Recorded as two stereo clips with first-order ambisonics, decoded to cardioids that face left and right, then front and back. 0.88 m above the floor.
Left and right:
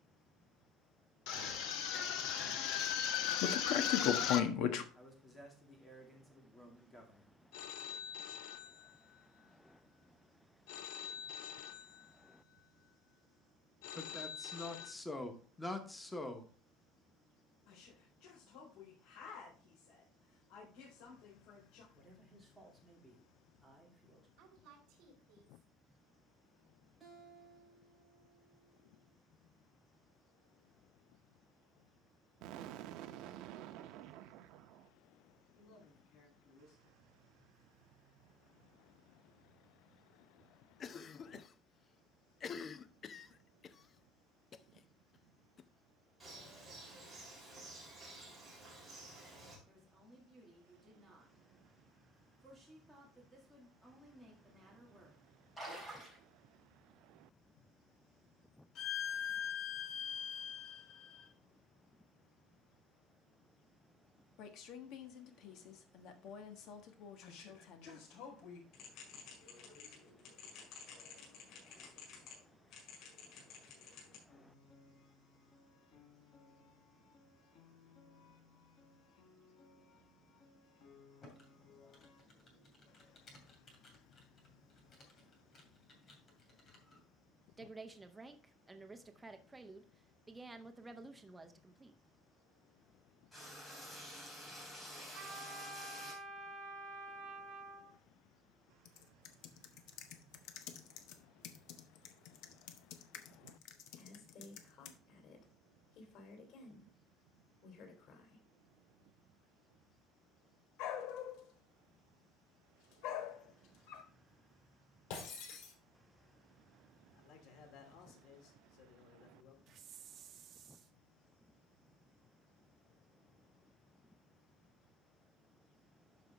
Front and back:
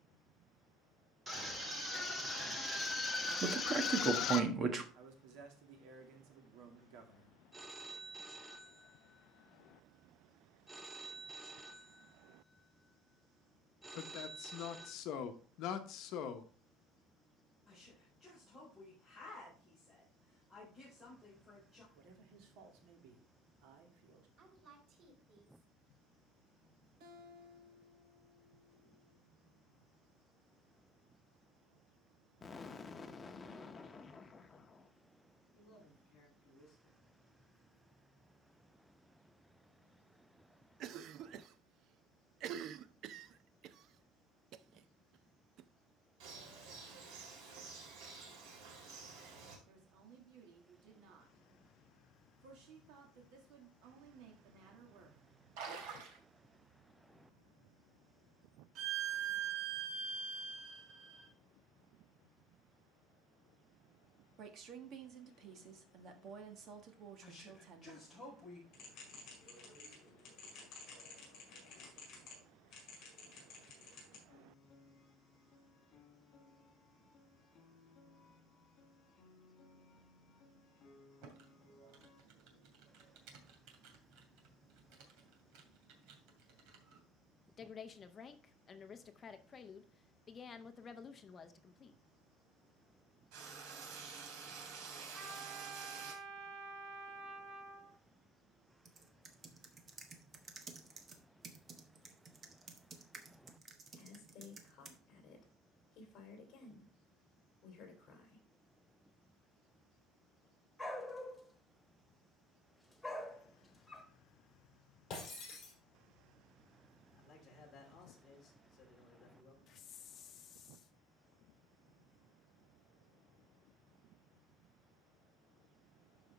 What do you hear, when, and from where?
1.3 s a scream: 100° left, 2.5 m; by 4.4 s 50° left, 0.8 m
3.4 s a man speaking: 115° left, 1.3 m
4.9 s a man speaking: 170° left, 2 m
7.5 s a phone ringing: 90° left, 0.6 m
13.9 s a man speaking: 5° left, 1.1 m
17.7 s a woman speaking: 85° left, 4 m
21.9 s a man speaking: straight behind, 2.5 m
24.4 s a woman speaking: 130° right, 3 m
27.0 s a guitar: 165° right, 5 m
32.4 s an explosion: 70° right, 0.5 m
35.5 s a man speaking: 50° left, 6.5 m
40.8 s a cough: 150° left, 0.5 m
46.2 s a bird: 175° right, 4.5 m
49.7 s a woman speaking: 175° right, 2 m
55.6 s a splash: straight behind, 3.5 m
58.8 s a violin: 140° left, 1.2 m
64.4 s a woman speaking: 130° left, 1.4 m
67.2 s a woman speaking: 80° left, 4.5 m
68.7 s a bell: 55° left, 5.5 m
74.3 s a piano: 50° left, 1.5 m
81.2 s typing on a keyboard: 160° left, 2.5 m
87.6 s a woman speaking: 25° right, 0.6 m
93.3 s frying: 170° left, 3 m
95.1 s a trumpet: 165° right, 5 m
98.8 s typing on a keyboard: 115° left, 1.0 m
104.0 s a woman speaking: 50° left, 3 m
110.8 s a dog barking: 85° left, 1.0 m
115.1 s breaking glass: 60° left, 6.5 m
117.2 s a man speaking: 60° left, 2.5 m
119.7 s a hiss: 45° right, 0.7 m